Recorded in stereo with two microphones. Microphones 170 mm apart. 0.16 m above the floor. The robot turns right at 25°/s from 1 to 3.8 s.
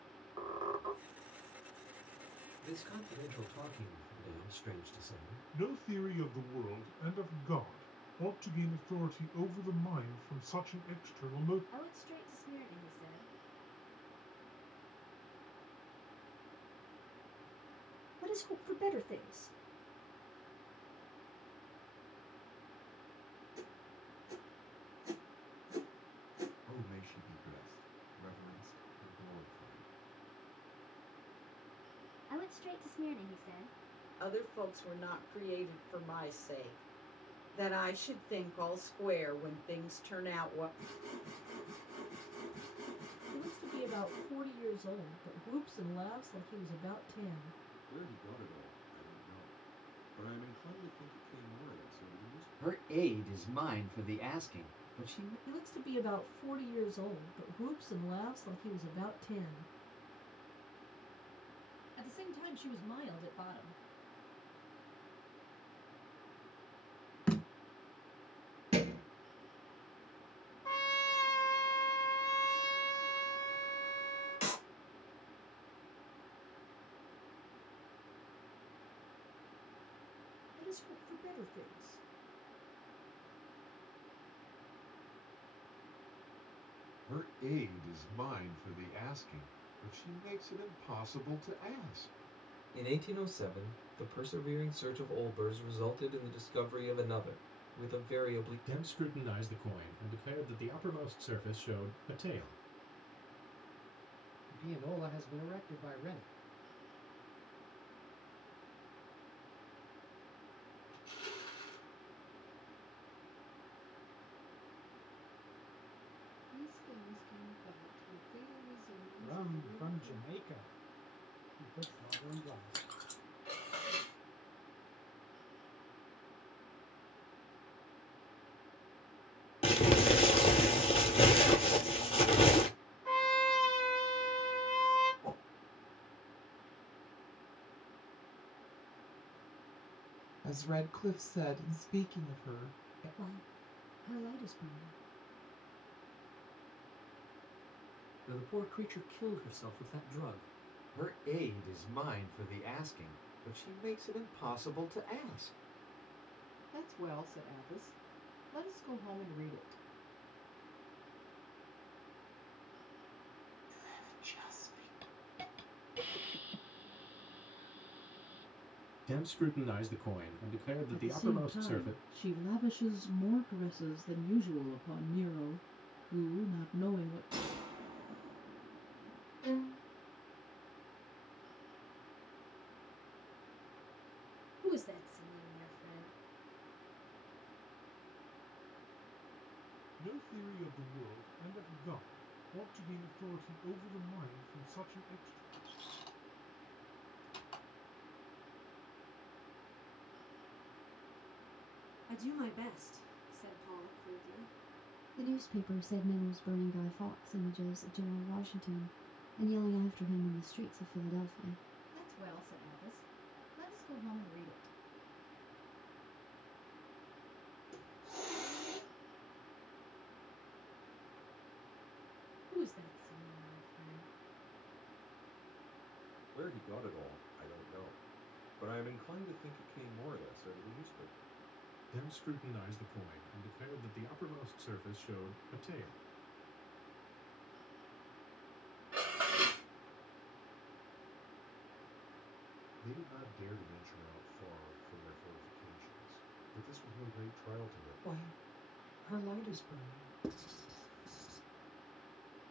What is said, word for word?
This confidential talking, uh, strange to say. No theory of the world and of God ought to gain authority over the mind from such an external motive. I went straight to Smyrna, he said. Let us hope for better things. Oh, may she be blessed, reverenced, and glorified. I went straight to Smyrna, he said. Other folks were not created for my sake, that I should think all square when things turn out well. He looks to be about forty years old, but whoops and laughs like he was about ten. Where he got it all, I don't know, but I am inclined to think it came more or less out of the newspaper. Her aid is mine for the asking, but she... He looks to be about forty years old, but whoops and laughs like he was about ten. At the same time, she was mild at bottom. Let us hope for better things. Her aid is mine for the asking, but she makes it impossible to ask. In eighteen oh seven, the persevering search of Olbers resulted in the discovery of another, with a variably... Dent scrutinized the coin and declared that the uppermost surface showed a tail. The pianola has been erected by Rennie. These things came about through fatal resemblance. Rum from Jamaica. He puts water in glass. As Redcliffe said in speaking of her, why, her light is burning. Now the poor creature killed herself with that drug. Her aid is mine for the asking, but she makes it impossible to ask. That's well, said Athos. Let us go home and read it. You have just been... Dent scrutinized the coin and declared that At the, the uppermost same time, surface... She lavishes more caresses than usual upon Nero, who, not knowing what... Who is that singing, my friend? No theory of the world and of God ought to gain authority over the mind from such an extra... I do my best, said Paul coldly. The newspaper said men was burning Guy Fawkes images of General Washington and yelling after him in the streets of Philadelphia. That's well, said Athos. Let us go home and read it. Who is that singing, my friend? Where he got it all, I don't know, but I am inclined to think it came more or less out of the newspaper. Dent scrutinized the coin and declared that the uppermost surface showed a tail. They did not dare to venture out far from their fortifications, but this was no great trial to them. Why, her light is burning.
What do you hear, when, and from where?
0.4 s a squeak: 30° right (ahead or behind), 0.8 m
2.6 s a man speaking: 5° left (ahead or behind), 1.9 m; by 5.4 s 15° right (ahead or behind), 1.9 m
5.5 s a man speaking: 25° left (ahead or behind), 1.2 m
11.7 s a woman speaking: 20° left (ahead or behind), 1.0 m
18.2 s a woman speaking: 10° left (ahead or behind), 1.3 m
23.6 s a whoosh: 25° right (ahead or behind), 0.8 m
26.7 s a man speaking: 10° left (ahead or behind), 1.9 m
32.3 s a woman speaking: 5° right (ahead or behind), 1.1 m
34.2 s a woman speaking: 15° left (ahead or behind), 1.6 m
40.8 s sawing: 20° right (ahead or behind), 1.6 m
43.3 s a woman speaking: 35° left (ahead or behind), 1.2 m
47.9 s a man speaking: 30° left (ahead or behind), 1.6 m
52.6 s a man speaking: 10° right (ahead or behind), 1.1 m
55.5 s a woman speaking: 25° left (ahead or behind), 1.5 m
62.0 s a woman speaking: 30° left (ahead or behind), 1.4 m
67.3 s tape being pulled: 5° left (ahead or behind), 0.5 m
68.7 s a thud: 40° right (ahead or behind), 0.6 m
70.7 s a trumpet: 25° left (ahead or behind), 0.6 m
74.4 s a clap: 40° left (ahead or behind), 1.1 m
80.6 s a woman speaking: 20° right (ahead or behind), 1.8 m
87.1 s a man speaking: 20° right (ahead or behind), 1.2 m
92.7 s a man speaking: 35° right (ahead or behind), 1.2 m
98.7 s a man speaking: 30° right (ahead or behind), 1.5 m
104.5 s a man speaking: 5° left (ahead or behind), 2.0 m
110.9 s crushing: 30° left (ahead or behind), 1.1 m
116.5 s a woman speaking: 20° right (ahead or behind), 1.7 m
119.2 s a man speaking: 35° right (ahead or behind), 1.4 m
121.8 s chewing: 25° left (ahead or behind), 1.5 m
123.5 s dishes clattering: 40° left (ahead or behind), 1.0 m
129.6 s crumpling: 40° left (ahead or behind), 0.7 m
133.1 s a trumpet: 5° left (ahead or behind), 1.4 m
135.2 s a whoosh: 15° right (ahead or behind), 1.1 m
140.4 s a woman speaking: 25° left (ahead or behind), 1.3 m
143.2 s a woman speaking: 20° left (ahead or behind), 1.9 m
148.3 s a man speaking: 15° left (ahead or behind), 1.1 m
150.9 s a man speaking: 15° left (ahead or behind), 1.1 m
156.7 s a woman speaking: 15° right (ahead or behind), 1.0 m
163.7 s whispering: 10° right (ahead or behind), 1.7 m
165.0 s a hiss: 10° right (ahead or behind), 0.7 m
169.1 s a man speaking: 5° right (ahead or behind), 1.3 m
170.9 s a woman speaking: 25° left (ahead or behind), 2 m
177.3 s a gunshot: 30° right (ahead or behind), 0.8 m
179.4 s a violin: 25° left (ahead or behind), 1.9 m
184.6 s a woman speaking: 20° right (ahead or behind), 1.0 m
190.0 s a man speaking: 20° left (ahead or behind), 1.3 m
195.5 s a squeak: 35° left (ahead or behind), 0.9 m
202.1 s a woman speaking: 25° right (ahead or behind), 1.2 m
205.2 s a woman speaking: 25° left (ahead or behind), 1.6 m
211.9 s a woman speaking: 20° right (ahead or behind), 2 m
217.7 s a hiss: 5° right (ahead or behind), 1.3 m
222.5 s a woman speaking: 10° right (ahead or behind), 1.6 m
226.3 s a man speaking: 15° left (ahead or behind), 1.2 m
231.9 s a man speaking: 5° right (ahead or behind), 1.8 m
238.9 s dishes clattering: 10° right (ahead or behind), 1.4 m
242.8 s a man speaking: 20° right (ahead or behind), 1.3 m
248.0 s a woman speaking: 10° left (ahead or behind), 1.7 m
250.2 s writing: 5° right (ahead or behind), 0.6 m